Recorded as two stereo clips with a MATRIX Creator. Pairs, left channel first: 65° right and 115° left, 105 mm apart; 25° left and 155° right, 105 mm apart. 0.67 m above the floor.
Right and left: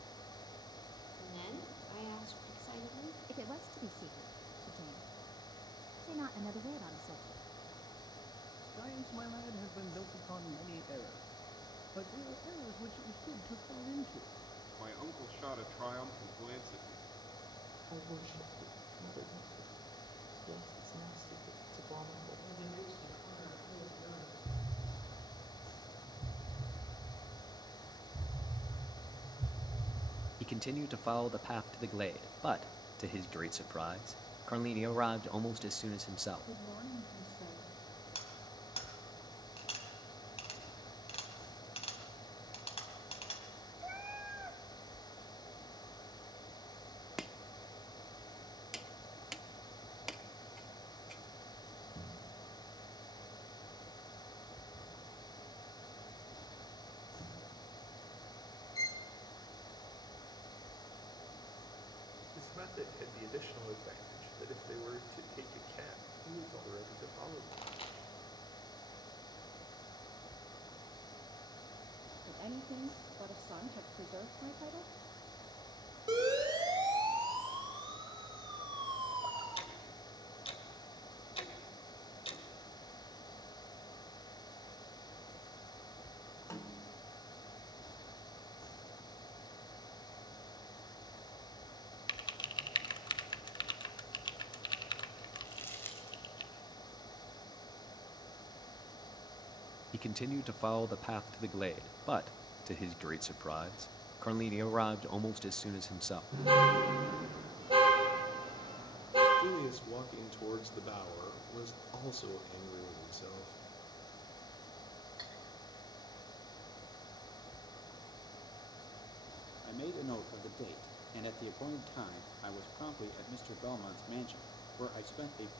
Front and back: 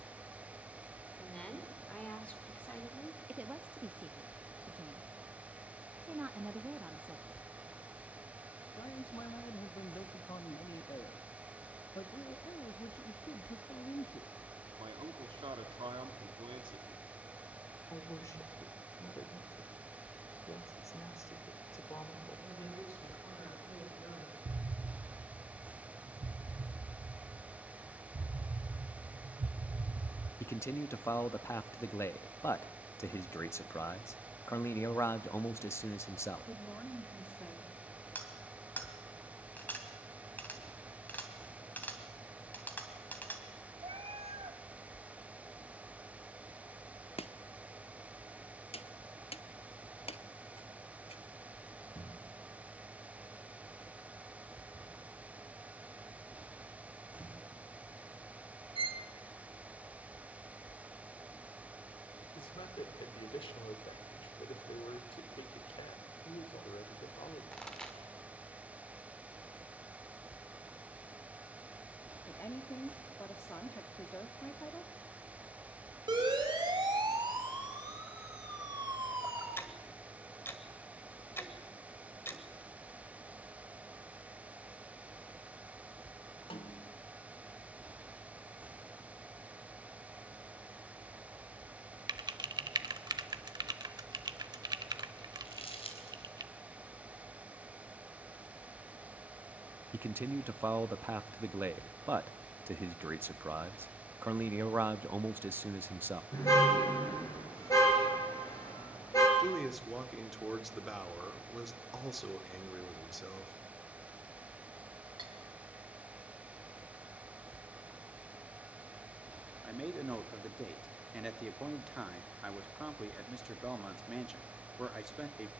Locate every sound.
1.2 s a woman speaking: 55° right, 3 m; by 3.2 s 45° right, 1.8 m
3.3 s a woman speaking: 140° left, 0.5 m
8.7 s a man speaking: straight ahead, 0.7 m
14.8 s a man speaking: 170° right, 2.0 m
17.9 s a woman speaking: 85° left, 1.9 m
22.4 s a woman speaking: 35° right, 9 m
24.4 s an explosion: 175° right, 0.6 m
30.4 s a man speaking: 30° left, 0.7 m
36.4 s a woman speaking: 45° right, 1.8 m
38.1 s cutlery clinking: 50° right, 2.5 m
43.8 s a cat meowing: 175° right, 1.8 m
47.2 s chopping: 25° left, 0.8 m
52.0 s a thud: 30° right, 8.5 m
58.8 s a violin: 120° right, 1.3 m
62.4 s a man speaking: 50° left, 2 m
67.5 s a pop: 60° right, 2 m
72.3 s a woman speaking: 85° left, 1.1 m
76.1 s a siren: 160° left, 4.5 m; by 79.5 s 145° left, 6 m
79.6 s ticking: 45° right, 2.0 m
86.5 s a snare drum: 5° right, 1.3 m
92.1 s typing on a keyboard: 110° right, 0.9 m
95.5 s crumpling: straight ahead, 3.5 m
99.9 s a man speaking: 140° right, 0.5 m
106.3 s a car horn: 80° left, 5 m
109.4 s a man speaking: 65° right, 1.6 m
115.2 s cutlery clinking: 155° left, 3.5 m
119.6 s a man speaking: 75° right, 1.1 m